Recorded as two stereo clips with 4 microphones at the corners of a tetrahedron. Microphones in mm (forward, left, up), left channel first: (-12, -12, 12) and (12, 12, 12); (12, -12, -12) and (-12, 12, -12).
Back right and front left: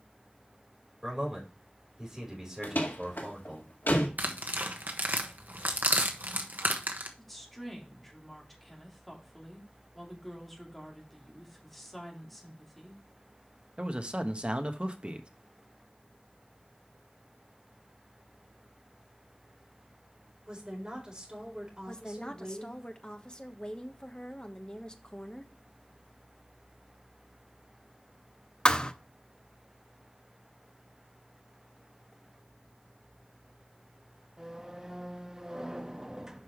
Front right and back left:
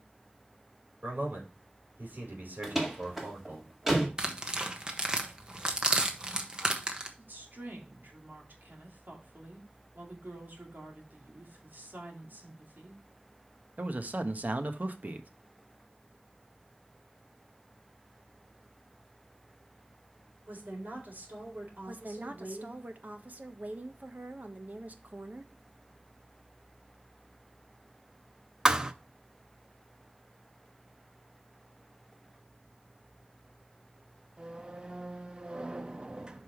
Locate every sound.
1.0 s a man speaking: 120° left, 4 m
2.6 s a door slam: 145° right, 2 m
4.2 s tearing paper: 75° left, 1.3 m
7.2 s a woman speaking: 140° left, 2.5 m
13.8 s a man speaking: 105° left, 1.1 m
20.5 s a woman speaking: 115° left, 4 m
21.9 s a woman speaking: 165° left, 1.1 m
28.6 s a thud: 175° right, 0.6 m
34.4 s a squeak: 105° left, 0.5 m